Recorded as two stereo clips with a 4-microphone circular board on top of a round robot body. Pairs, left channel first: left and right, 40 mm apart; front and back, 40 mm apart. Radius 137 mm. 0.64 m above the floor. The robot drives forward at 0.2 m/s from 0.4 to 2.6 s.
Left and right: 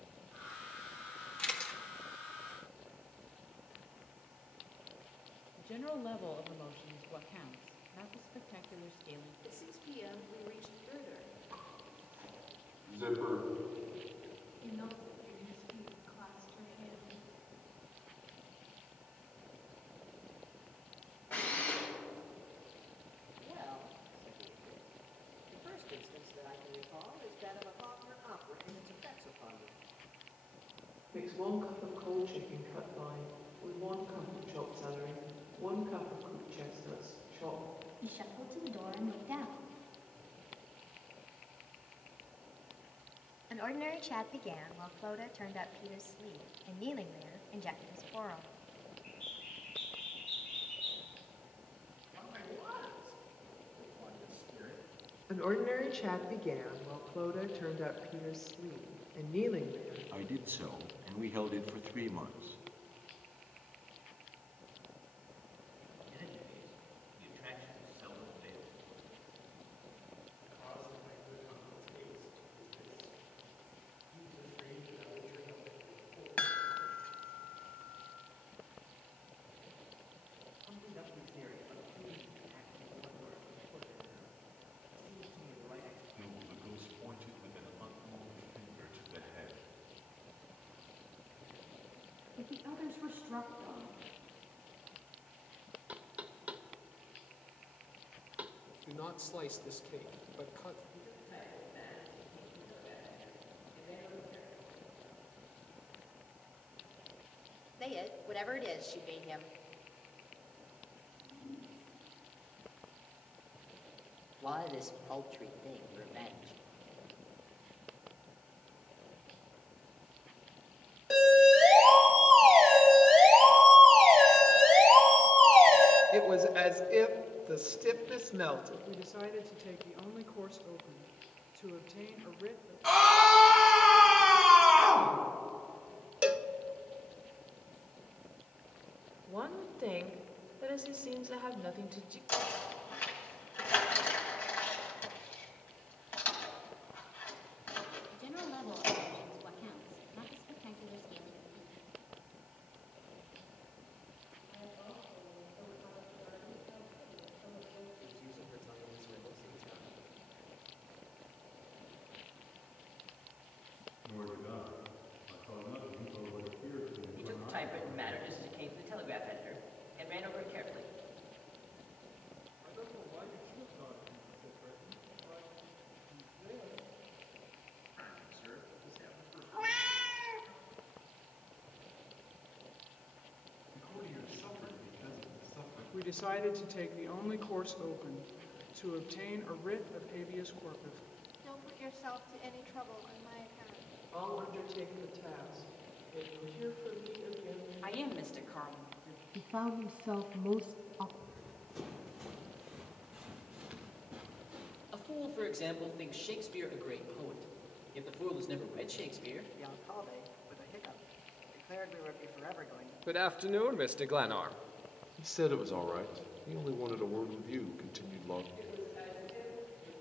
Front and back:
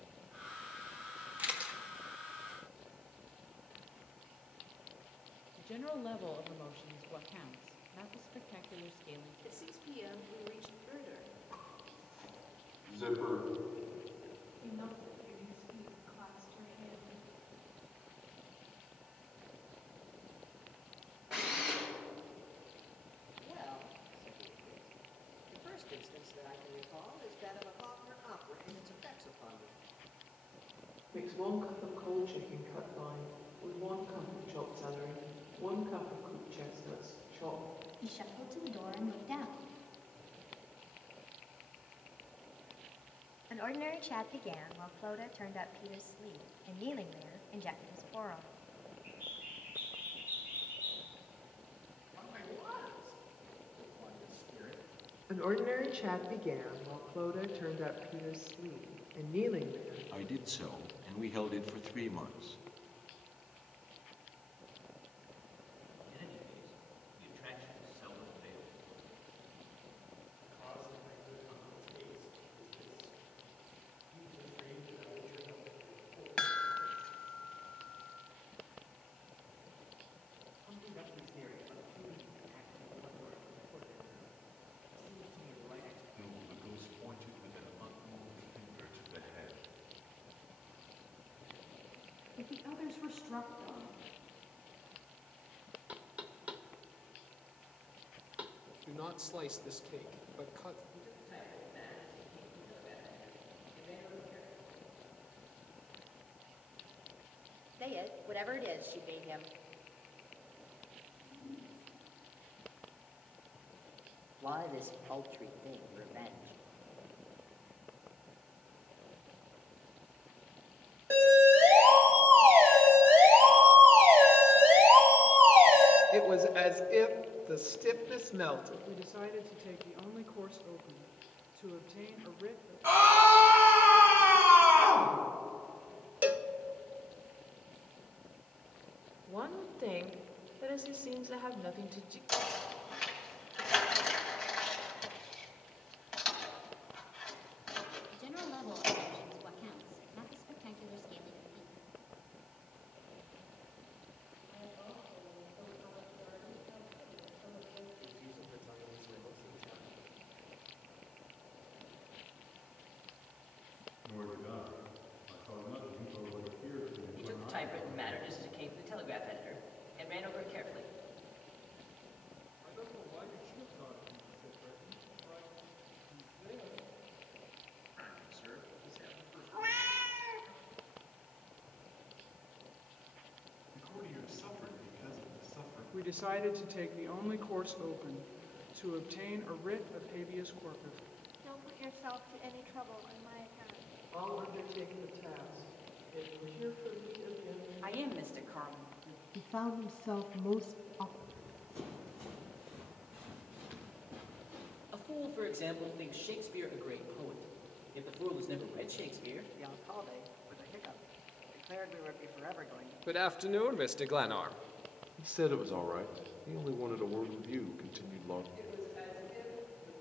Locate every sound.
1.4 s a camera shutter: 135° left, 1.7 m
5.6 s a woman speaking: 65° left, 0.6 m
9.4 s a woman speaking: 110° left, 1.7 m
11.5 s a zipper: 125° right, 4 m
14.6 s a woman speaking: 120° left, 5.5 m
21.3 s a drill: 105° left, 6 m
23.4 s a man speaking: 100° right, 1.8 m
28.7 s a snare drum: 110° left, 1.6 m
31.1 s a woman speaking: 155° right, 3 m
38.0 s a woman speaking: 120° right, 3 m
43.5 s a woman speaking: 40° left, 0.7 m
49.0 s a bird: 145° left, 6 m
52.1 s a man speaking: 140° right, 2.5 m
55.3 s a woman speaking: 150° left, 1.0 m
60.1 s a man speaking: 95° right, 0.9 m
66.1 s a man speaking: 140° right, 5.5 m
70.4 s a man speaking: 115° left, 4.5 m
76.4 s a chime: 70° left, 1.0 m
80.6 s a man speaking: 145° right, 3 m
86.2 s a man speaking: 150° right, 4.5 m
92.4 s a woman speaking: 115° right, 2 m
95.9 s knocking: 130° right, 0.8 m
98.9 s a man speaking: 115° left, 1.0 m
100.9 s a man speaking: 75° left, 5 m
107.8 s a woman speaking: 170° left, 0.9 m
111.0 s a whoosh: 135° left, 1.8 m
114.4 s a man speaking: 170° right, 1.1 m
121.1 s a siren: straight behind, 4 m; by 126.0 s 120° left, 2 m
126.1 s a woman speaking: 135° right, 1.0 m
128.9 s a woman speaking: 170° right, 0.8 m
132.8 s a scream: 170° left, 4 m
136.2 s a cowbell: 145° right, 0.6 m
139.3 s a woman speaking: 135° right, 1.0 m
142.3 s knocking: 85° left, 2 m
148.1 s a woman speaking: 85° left, 1.8 m
154.5 s a woman speaking: 100° left, 4 m
158.0 s a man speaking: 130° left, 2.5 m
164.1 s a man speaking: 90° left, 4.5 m
167.2 s a man speaking: 120° right, 2.5 m
172.6 s a man speaking: 110° right, 2.5 m
178.0 s a man speaking: 90° left, 4 m
179.5 s a cat meowing: 155° right, 0.6 m
183.7 s a man speaking: 85° left, 4 m
185.9 s a woman speaking: 130° left, 1.0 m
191.4 s a woman speaking: 150° left, 0.9 m
194.1 s a woman speaking: 175° left, 2.5 m
197.8 s a woman speaking: 150° left, 1.3 m
199.3 s a woman speaking: 65° right, 0.7 m
201.2 s running footsteps: 160° left, 1.3 m; by 204.8 s 155° right, 3.5 m
204.9 s a man speaking: 165° left, 1.8 m
209.6 s a man speaking: 120° left, 1.1 m
213.1 s a man speaking: 120° right, 0.5 m
215.2 s a man speaking: 175° right, 0.9 m
218.5 s a woman speaking: 95° left, 4 m